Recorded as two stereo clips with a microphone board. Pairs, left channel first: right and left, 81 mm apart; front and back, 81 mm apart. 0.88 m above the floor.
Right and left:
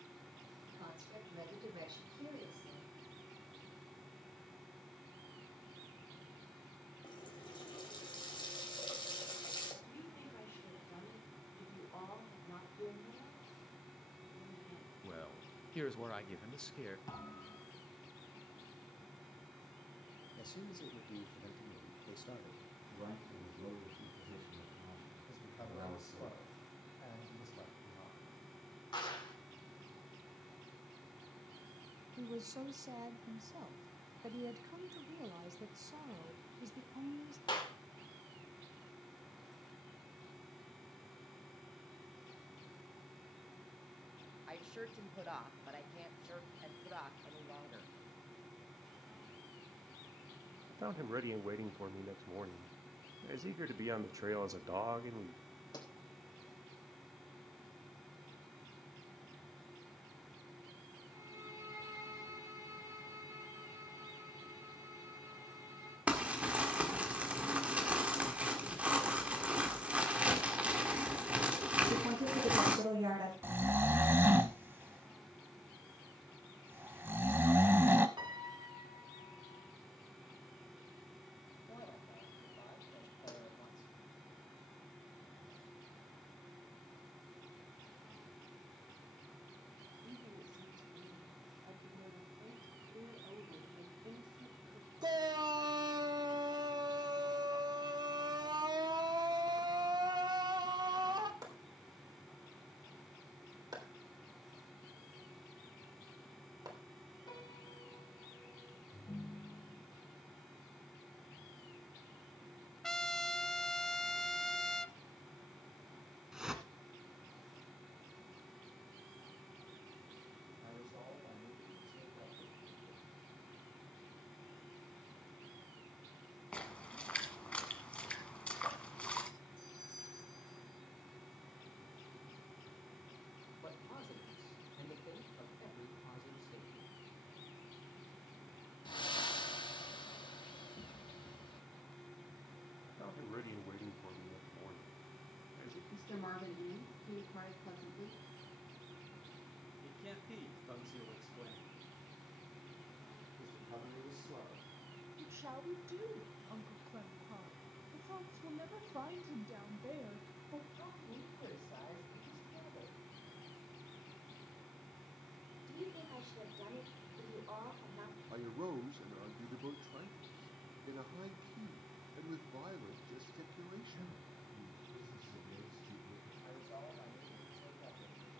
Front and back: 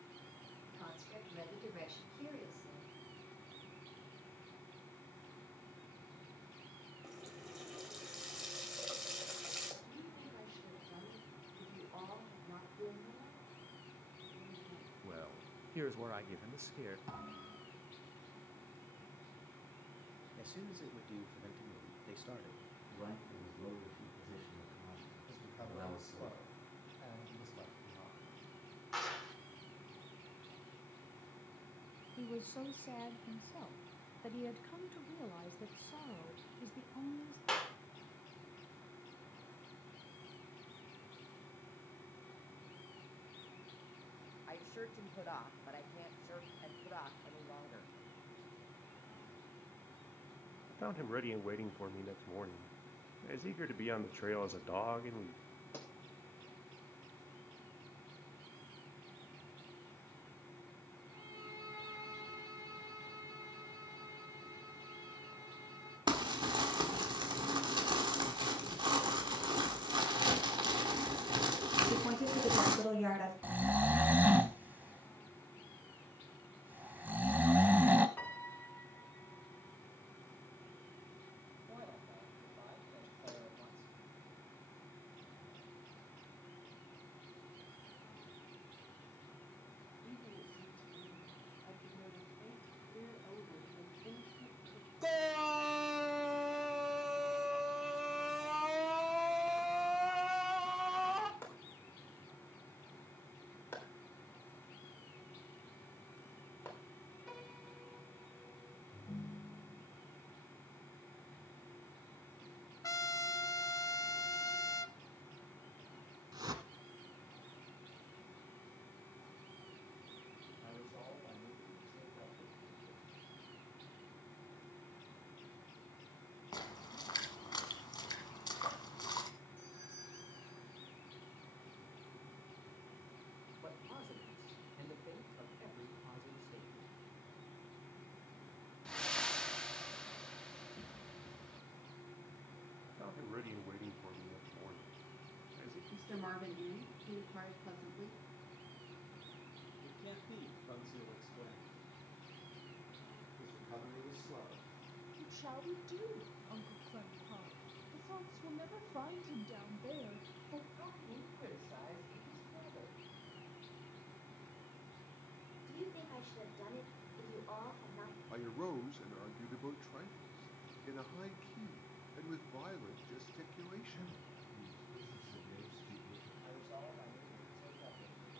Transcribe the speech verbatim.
Thoughts get very direction curiously. Do you think I should have done it if you all had not been there? What do you think? Well, here's where I give him the scare. As soon as it would be for them to move, they started. Right in his lower key position of the nostrils, His but recovery I was was slow. slow, and he was left behind. He was so sad himself that he had come to realize that sorrow is the only I shirked and put off, but I can't shirk and put off any longer. I found him ready and waiting for me next morning, as eager to be on the trail as a dog and lead. He pointed to the hospital yard at Quiet, though, I thought, as a player at once. Even at sixteen, I could know the faint, clear odor of innocent cooked. I resolved on making him take that picture with me. But positives, and the fate of every positive statement. I found him ready and waiting for me next morning, as he Mister Marvin Lee? He inquired pleasantly. It can't be, Fungzil exclaimed. His recovery was slow. What shall we do? Uncle Clem cried. The folks will never find him down there. But how can we criticize in his cabin? Do you think I should have done it if you all had not? I arose and argued about trifles, in a high key and with violent gesticulation. He was the severest treatment. I resolved on making him take that picture.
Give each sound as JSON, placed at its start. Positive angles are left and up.
{"t": 0.7, "sound": "a woman speaking", "azimuth_deg": 105, "distance_m": 9.5}
{"t": 7.0, "sound": "a running tap", "azimuth_deg": -95, "distance_m": 3.0}
{"t": 9.8, "sound": "a woman speaking", "azimuth_deg": -150, "distance_m": 5.0}
{"t": 15.0, "sound": "a man speaking", "azimuth_deg": -160, "distance_m": 0.5}
{"t": 17.1, "sound": "a thud", "azimuth_deg": -135, "distance_m": 5.0}
{"t": 20.4, "sound": "a man speaking", "azimuth_deg": -105, "distance_m": 1.1}
{"t": 22.9, "sound": "a man speaking", "azimuth_deg": 100, "distance_m": 8.5}
{"t": 25.3, "sound": "a man speaking", "azimuth_deg": -50, "distance_m": 4.0}
{"t": 28.9, "sound": "a clap", "azimuth_deg": -90, "distance_m": 2.5}
{"t": 32.2, "sound": "a woman speaking", "azimuth_deg": 65, "distance_m": 0.9}
{"t": 37.5, "sound": "a clap", "azimuth_deg": -80, "distance_m": 2.0}
{"t": 44.5, "sound": "a woman speaking", "azimuth_deg": 15, "distance_m": 0.9}
{"t": 50.7, "sound": "a man speaking", "azimuth_deg": 55, "distance_m": 0.8}
{"t": 55.7, "sound": "a pop", "azimuth_deg": -65, "distance_m": 3.5}
{"t": 61.1, "sound": "a violin", "azimuth_deg": 135, "distance_m": 4.0}
{"t": 66.1, "sound": "crumpling", "azimuth_deg": 165, "distance_m": 1.8}
{"t": 71.9, "sound": "a woman speaking", "azimuth_deg": 85, "distance_m": 10.0}
{"t": 73.4, "sound": "snoring", "azimuth_deg": 130, "distance_m": 0.8}
{"t": 78.2, "sound": "a piano", "azimuth_deg": 65, "distance_m": 1.6}
{"t": 81.7, "sound": "a man speaking", "azimuth_deg": -120, "distance_m": 5.0}
{"t": 83.3, "sound": "a pop", "azimuth_deg": -55, "distance_m": 4.0}
{"t": 90.0, "sound": "a woman speaking", "azimuth_deg": 70, "distance_m": 2.5}
{"t": 95.0, "sound": "a shout", "azimuth_deg": 95, "distance_m": 1.0}
{"t": 101.4, "sound": "chopping", "azimuth_deg": 60, "distance_m": 3.5}
{"t": 107.3, "sound": "a piano", "azimuth_deg": -90, "distance_m": 2.5}
{"t": 108.9, "sound": "a ringtone", "azimuth_deg": -45, "distance_m": 0.7}
{"t": 112.8, "sound": "a trumpet", "azimuth_deg": -10, "distance_m": 0.5}
{"t": 116.3, "sound": "a whoosh", "azimuth_deg": 170, "distance_m": 1.3}
{"t": 120.6, "sound": "a man speaking", "azimuth_deg": 70, "distance_m": 6.5}
{"t": 126.5, "sound": "a splash", "azimuth_deg": -15, "distance_m": 1.4}
{"t": 129.6, "sound": "a doorbell", "azimuth_deg": 110, "distance_m": 9.0}
{"t": 133.6, "sound": "a man speaking", "azimuth_deg": -125, "distance_m": 2.5}
{"t": 138.8, "sound": "breathing", "azimuth_deg": -80, "distance_m": 0.8}
{"t": 142.9, "sound": "a man speaking", "azimuth_deg": -130, "distance_m": 1.7}
{"t": 145.9, "sound": "a woman speaking", "azimuth_deg": -115, "distance_m": 3.5}
{"t": 149.8, "sound": "a man speaking", "azimuth_deg": 10, "distance_m": 2.5}
{"t": 153.4, "sound": "a man speaking", "azimuth_deg": 110, "distance_m": 3.0}
{"t": 155.2, "sound": "a woman speaking", "azimuth_deg": 140, "distance_m": 1.6}
{"t": 160.8, "sound": "a woman speaking", "azimuth_deg": -115, "distance_m": 5.0}
{"t": 165.7, "sound": "a woman speaking", "azimuth_deg": 55, "distance_m": 3.0}
{"t": 168.3, "sound": "a man speaking", "azimuth_deg": 80, "distance_m": 1.2}
{"t": 173.9, "sound": "a man speaking", "azimuth_deg": 60, "distance_m": 5.5}
{"t": 176.4, "sound": "a man speaking", "azimuth_deg": -120, "distance_m": 5.0}